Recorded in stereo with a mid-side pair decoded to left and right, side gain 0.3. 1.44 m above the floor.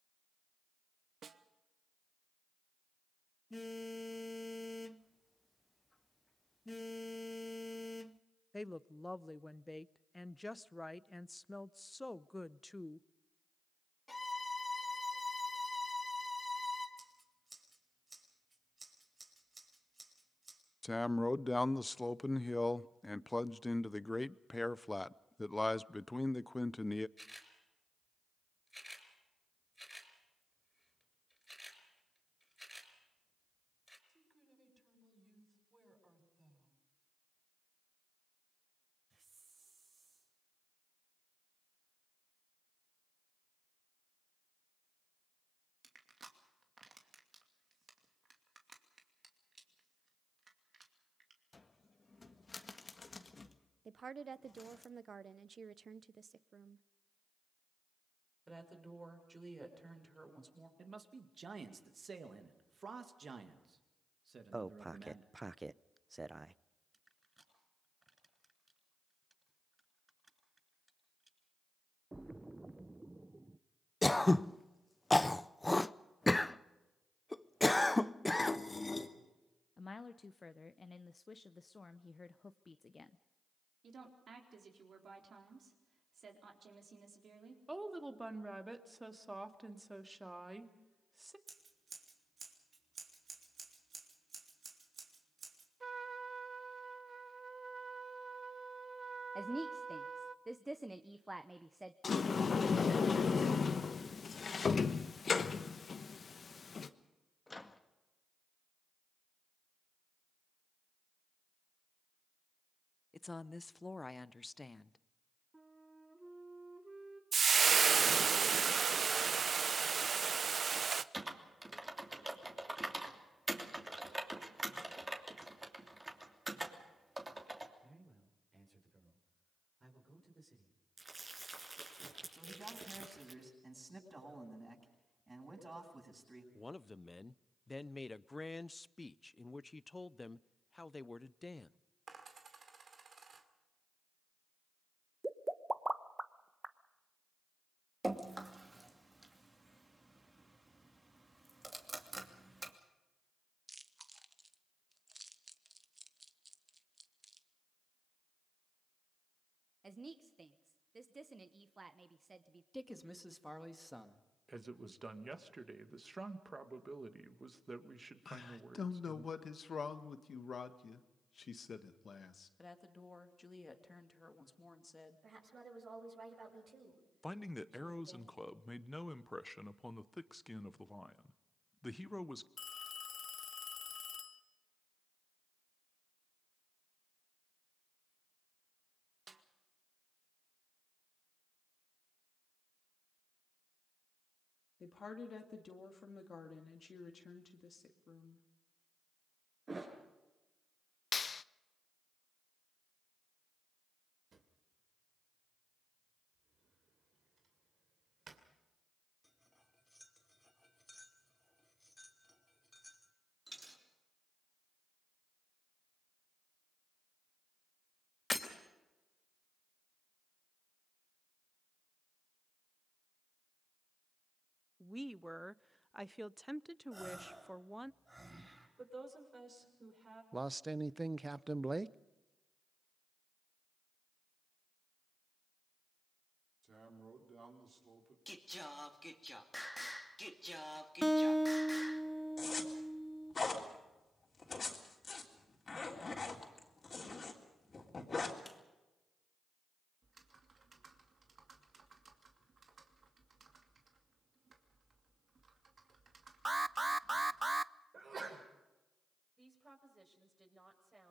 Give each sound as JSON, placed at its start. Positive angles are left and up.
{"t": 1.2, "sound": "a snare drum", "azimuth_deg": -65, "distance_m": 1.1}
{"t": 3.5, "sound": "a phone buzzing", "azimuth_deg": 15, "distance_m": 0.8}
{"t": 8.5, "sound": "a woman speaking", "azimuth_deg": 20, "distance_m": 0.7}
{"t": 14.1, "sound": "a violin", "azimuth_deg": 25, "distance_m": 2.5}
{"t": 17.0, "sound": "scissors", "azimuth_deg": -30, "distance_m": 5.5}
{"t": 20.8, "sound": "a man speaking", "azimuth_deg": 20, "distance_m": 0.5}
{"t": 27.2, "sound": "a camera shutter", "azimuth_deg": 0, "distance_m": 5.0}
{"t": 34.1, "sound": "a woman speaking", "azimuth_deg": -30, "distance_m": 8.5}
{"t": 39.1, "sound": "a hiss", "azimuth_deg": -60, "distance_m": 6.0}
{"t": 45.8, "sound": "crushing", "azimuth_deg": -45, "distance_m": 2.5}
{"t": 51.5, "sound": "a cupboard door", "azimuth_deg": 40, "distance_m": 1.6}
{"t": 53.9, "sound": "a woman speaking", "azimuth_deg": -60, "distance_m": 0.7}
{"t": 58.5, "sound": "a woman speaking", "azimuth_deg": -30, "distance_m": 5.5}
{"t": 60.8, "sound": "a man speaking", "azimuth_deg": -55, "distance_m": 2.5}
{"t": 64.5, "sound": "a man speaking", "azimuth_deg": -25, "distance_m": 0.6}
{"t": 66.9, "sound": "crushing", "azimuth_deg": -25, "distance_m": 9.0}
{"t": 72.1, "sound": "a splash", "azimuth_deg": -20, "distance_m": 0.8}
{"t": 74.0, "sound": "throat clearing", "azimuth_deg": 20, "distance_m": 0.6}
{"t": 78.4, "sound": "dishes clattering", "azimuth_deg": 35, "distance_m": 1.9}
{"t": 79.8, "sound": "a woman speaking", "azimuth_deg": 40, "distance_m": 0.7}
{"t": 83.8, "sound": "a woman speaking", "azimuth_deg": -70, "distance_m": 4.0}
{"t": 87.7, "sound": "a woman speaking", "azimuth_deg": -20, "distance_m": 2.0}
{"t": 91.5, "sound": "scissors", "azimuth_deg": -60, "distance_m": 3.5}
{"t": 95.8, "sound": "a trumpet", "azimuth_deg": -40, "distance_m": 1.0}
{"t": 99.3, "sound": "a woman speaking", "azimuth_deg": -15, "distance_m": 1.0}
{"t": 102.0, "sound": "a sliding door", "azimuth_deg": 55, "distance_m": 1.1}
{"t": 107.5, "sound": "a microwave", "azimuth_deg": 25, "distance_m": 1.6}
{"t": 113.1, "sound": "a woman speaking", "azimuth_deg": 30, "distance_m": 0.7}
{"t": 115.5, "sound": "a flute", "azimuth_deg": -20, "distance_m": 2.0}
{"t": 117.3, "sound": "frying", "azimuth_deg": -55, "distance_m": 0.7}
{"t": 121.1, "sound": "typing on a keyboard", "azimuth_deg": -20, "distance_m": 3.0}
{"t": 127.8, "sound": "a man speaking", "azimuth_deg": -40, "distance_m": 5.0}
{"t": 131.0, "sound": "crumpling", "azimuth_deg": -45, "distance_m": 5.5}
{"t": 132.3, "sound": "a man speaking", "azimuth_deg": -30, "distance_m": 8.5}
{"t": 136.6, "sound": "a man speaking", "azimuth_deg": 30, "distance_m": 0.6}
{"t": 142.1, "sound": "a dropped coin", "azimuth_deg": -60, "distance_m": 2.5}
{"t": 145.2, "sound": "a pop", "azimuth_deg": -20, "distance_m": 1.1}
{"t": 148.0, "sound": "dripping", "azimuth_deg": -25, "distance_m": 2.5}
{"t": 153.7, "sound": "chewing", "azimuth_deg": -15, "distance_m": 1.2}
{"t": 159.8, "sound": "a woman speaking", "azimuth_deg": -35, "distance_m": 1.3}
{"t": 162.7, "sound": "a man speaking", "azimuth_deg": 0, "distance_m": 2.0}
{"t": 164.5, "sound": "a man speaking", "azimuth_deg": -35, "distance_m": 2.0}
{"t": 168.2, "sound": "a man speaking", "azimuth_deg": 60, "distance_m": 1.6}
{"t": 172.6, "sound": "a woman speaking", "azimuth_deg": 35, "distance_m": 2.5}
{"t": 175.2, "sound": "a woman speaking", "azimuth_deg": -65, "distance_m": 8.0}
{"t": 177.2, "sound": "a man speaking", "azimuth_deg": 15, "distance_m": 1.1}
{"t": 182.6, "sound": "a phone ringing", "azimuth_deg": 65, "distance_m": 1.7}
{"t": 189.3, "sound": "a snare drum", "azimuth_deg": -55, "distance_m": 1.9}
{"t": 194.8, "sound": "a woman speaking", "azimuth_deg": 60, "distance_m": 2.0}
{"t": 199.7, "sound": "a thud", "azimuth_deg": -45, "distance_m": 5.5}
{"t": 201.1, "sound": "a clap", "azimuth_deg": 50, "distance_m": 0.5}
{"t": 204.3, "sound": "a drawer", "azimuth_deg": -65, "distance_m": 2.5}
{"t": 209.2, "sound": "cutlery clinking", "azimuth_deg": 10, "distance_m": 3.0}
{"t": 213.5, "sound": "a dropped coin", "azimuth_deg": -15, "distance_m": 5.5}
{"t": 218.3, "sound": "breaking glass", "azimuth_deg": 30, "distance_m": 3.5}
{"t": 224.8, "sound": "a woman speaking", "azimuth_deg": -5, "distance_m": 0.5}
{"t": 226.9, "sound": "a gasp", "azimuth_deg": -15, "distance_m": 6.5}
{"t": 228.8, "sound": "a woman speaking", "azimuth_deg": -45, "distance_m": 6.5}
{"t": 230.3, "sound": "a man speaking", "azimuth_deg": -25, "distance_m": 0.6}
{"t": 236.6, "sound": "a man speaking", "azimuth_deg": -60, "distance_m": 5.0}
{"t": 238.3, "sound": "singing", "azimuth_deg": 5, "distance_m": 2.5}
{"t": 241.0, "sound": "a guitar", "azimuth_deg": 0, "distance_m": 0.9}
{"t": 242.4, "sound": "a zipper", "azimuth_deg": 45, "distance_m": 3.5}
{"t": 248.4, "sound": "writing", "azimuth_deg": 25, "distance_m": 3.5}
{"t": 250.0, "sound": "typing on a keyboard", "azimuth_deg": -55, "distance_m": 2.5}
{"t": 256.4, "sound": "an alarm", "azimuth_deg": -20, "distance_m": 0.6}
{"t": 257.9, "sound": "a sneeze", "azimuth_deg": -60, "distance_m": 7.0}
{"t": 259.4, "sound": "a woman speaking", "azimuth_deg": -30, "distance_m": 6.0}